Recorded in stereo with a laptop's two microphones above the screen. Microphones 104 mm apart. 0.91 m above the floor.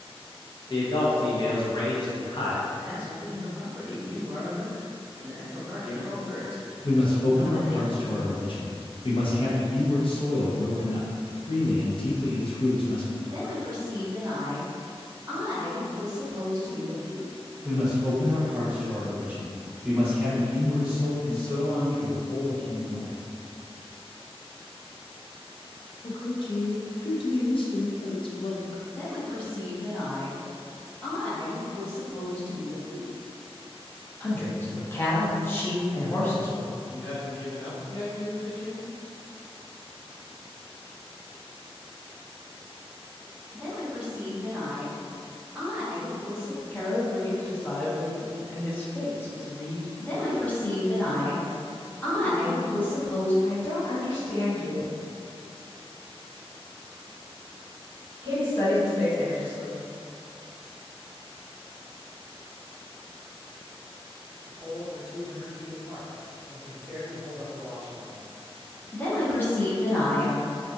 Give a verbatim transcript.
The adult females raise and hide to test and to propagate new pheromones and, and provide young growth periods. We must open our hearts to our religion. We must have the inward soil grow up. Freely and deeply its roots must. Then I perceived that I, I was supposed to be a he. We must open our hearts to our religion. We must have the inward soul and so on through the whole human life. Continue, continuously as one. Then I perceived that I, I was supposed to be a he. Hundreds of cattle, sheep, and horses. You haven't given up the idea of the king? Then I perceived that I, I was a peregrine desired, and his face was read. Then I perceived that I, I was supposed. I don't understand you. Katie studied his face anxiously. Hold the two hundred feet apart and prepare to hold up the watch. Then I perceived that I,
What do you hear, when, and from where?
0.7 s a man speaking: 45° left (ahead or behind), 0.7 m
2.8 s a man speaking: 20° right (ahead or behind), 1.1 m
6.8 s a man speaking: 55° left (ahead or behind), 0.6 m
13.2 s a woman speaking: 35° right (ahead or behind), 0.8 m
17.6 s a man speaking: 15° right (ahead or behind), 0.8 m
21.2 s a man speaking: 60° left (ahead or behind), 1.2 m
26.0 s a woman speaking: 55° left (ahead or behind), 0.5 m
28.9 s a woman speaking: 20° left (ahead or behind), 1.2 m
34.2 s a man speaking: 20° left (ahead or behind), 0.7 m
36.9 s a man speaking: 45° left (ahead or behind), 0.8 m
43.5 s a woman speaking: 10° right (ahead or behind), 1.0 m
46.7 s a woman speaking: 20° left (ahead or behind), 0.7 m
50.0 s a woman speaking: 15° left (ahead or behind), 0.6 m
53.4 s a woman speaking: 50° left (ahead or behind), 1.5 m
58.2 s a woman speaking: 50° left (ahead or behind), 1.5 m
64.5 s a man speaking: 25° right (ahead or behind), 1.0 m
68.9 s a woman speaking: 20° left (ahead or behind), 0.6 m